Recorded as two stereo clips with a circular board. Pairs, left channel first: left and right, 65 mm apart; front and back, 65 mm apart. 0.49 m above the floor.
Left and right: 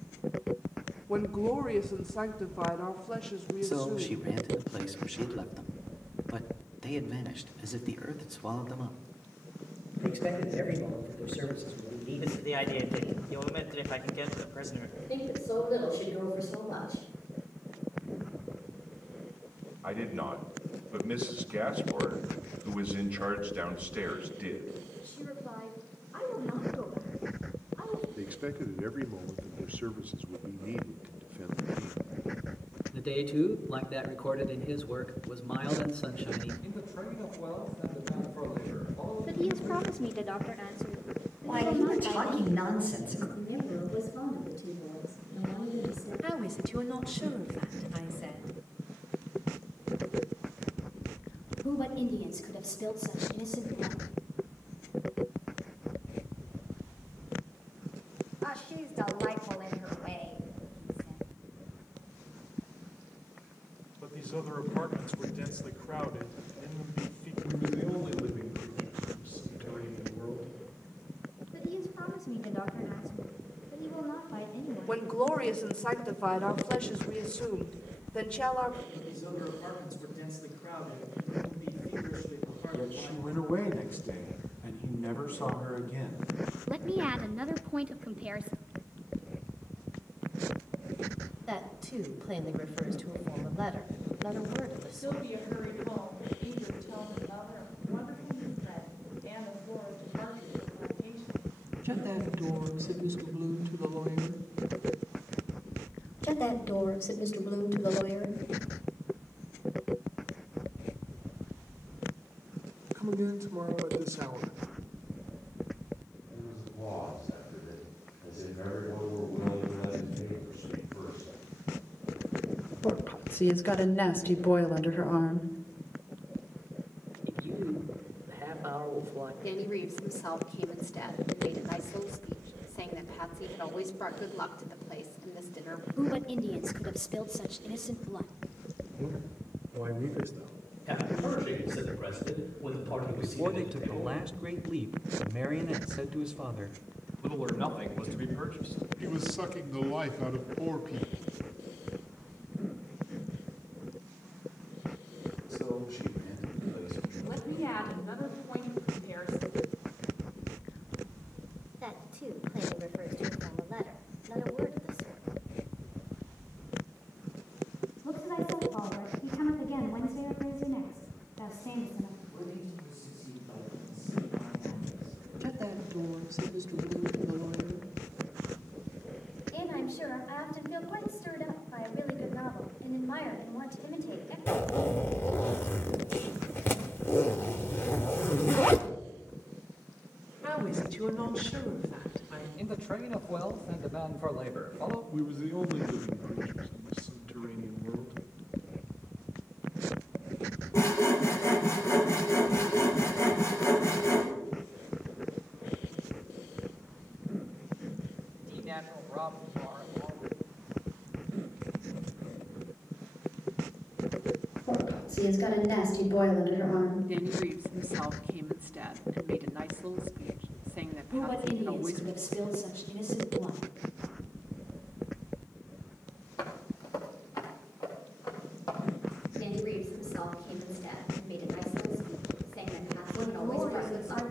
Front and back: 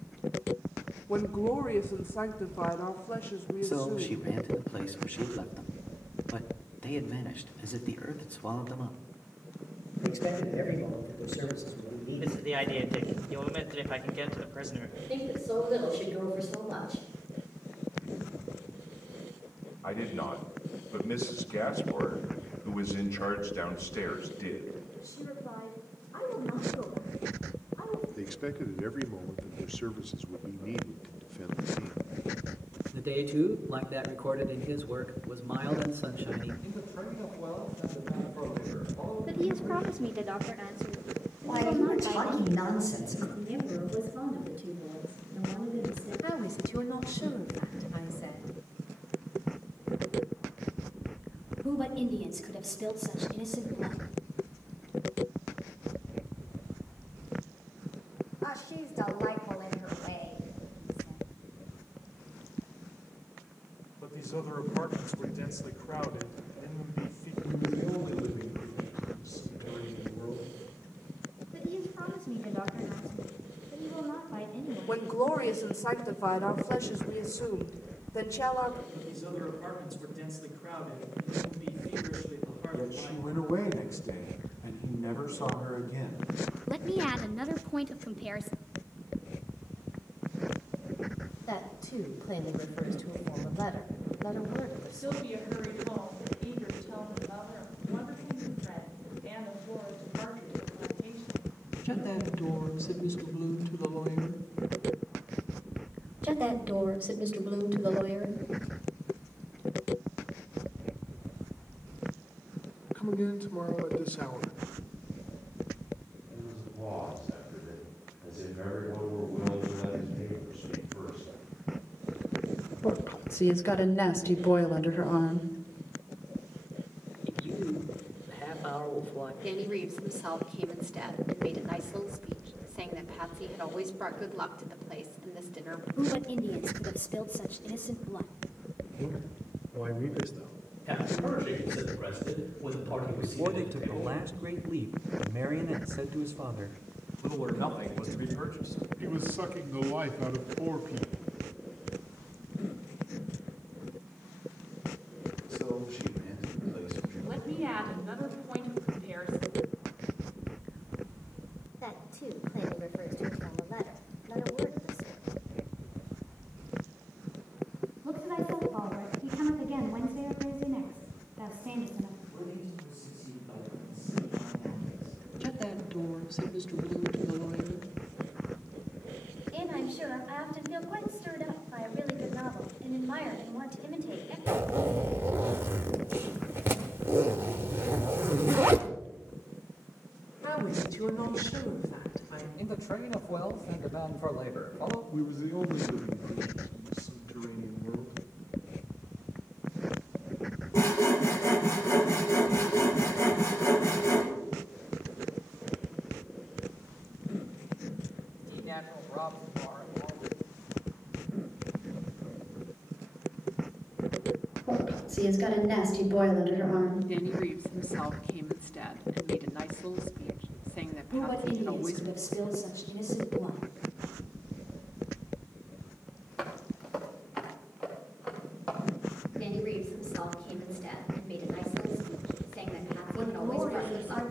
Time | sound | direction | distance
1.1 | a woman speaking | 10° left | 0.8 m
3.6 | a man speaking | 15° left | 1.3 m
10.0 | a man speaking | 25° left | 8.5 m
12.2 | a man speaking | 110° left | 1.6 m
15.0 | a woman speaking | 95° left | 8 m
19.8 | a man speaking | 25° right | 2.5 m
25.0 | a woman speaking | 25° left | 7.5 m
28.2 | a man speaking | 80° right | 0.7 m
32.9 | a man speaking | 150° left | 1.8 m
36.6 | a man speaking | 55° left | 5.5 m
39.3 | a woman speaking | 140° left | 1.3 m
41.5 | a woman speaking | 30° left | 9.5 m
43.4 | a woman speaking | 115° left | 7.5 m
46.2 | a woman speaking | straight ahead | 2.5 m
51.6 | a woman speaking | 90° left | 3.5 m
58.4 | a woman speaking | 15° left | 3.5 m
64.0 | a man speaking | 25° left | 1.6 m
67.4 | a man speaking | 25° left | 7.5 m
71.5 | a woman speaking | 70° left | 4.5 m
74.9 | a woman speaking | 20° left | 1.6 m
78.9 | a man speaking | 85° left | 7 m
82.7 | a man speaking | 35° left | 3.5 m
86.7 | a woman speaking | 100° right | 0.7 m
91.5 | a woman speaking | 5° right | 2 m
95.0 | a woman speaking | 75° left | 7.5 m
101.8 | a woman speaking | 40° right | 3 m
106.2 | a woman speaking | 115° left | 3 m
113.0 | a man speaking | 60° right | 1.4 m
116.3 | a man speaking | 85° left | 9 m
122.8 | a woman speaking | 40° left | 1.4 m
127.2 | a man speaking | 55° right | 2 m
129.4 | a woman speaking | 105° left | 1.7 m
136.0 | a woman speaking | 15° left | 1.1 m
139.0 | a man speaking | 85° right | 1.5 m
140.8 | a man speaking | 60° left | 9.5 m
143.1 | a man speaking | 165° right | 0.9 m
147.2 | a man speaking | 25° left | 3 m
149.0 | a man speaking | 170° right | 1.2 m
155.5 | a man speaking | 75° left | 7.5 m
157.2 | a woman speaking | 110° left | 2.5 m
161.8 | a woman speaking | 25° right | 1.6 m
168.0 | a woman speaking | 120° left | 3.5 m
172.3 | a man speaking | 60° left | 7.5 m
175.4 | a woman speaking | 75° right | 2 m
179.5 | a woman speaking | 110° left | 3.5 m
184.5 | a zipper | 135° left | 1.0 m
190.4 | a woman speaking | 10° left | 5.5 m
192.6 | a man speaking | 15° left | 2.5 m
195.1 | a man speaking | 15° left | 4 m
200.7 | sawing | 45° left | 2.5 m
208.4 | a woman speaking | 20° right | 4.5 m
214.7 | a woman speaking | 90° left | 10 m
217.1 | a woman speaking | 50° right | 1.1 m
221.1 | a woman speaking | 40° left | 8 m
226.4 | footsteps | 90° left | 3.5 m
229.4 | a woman speaking | 75° left | 8.5 m
233.2 | a woman speaking | 120° left | 6.5 m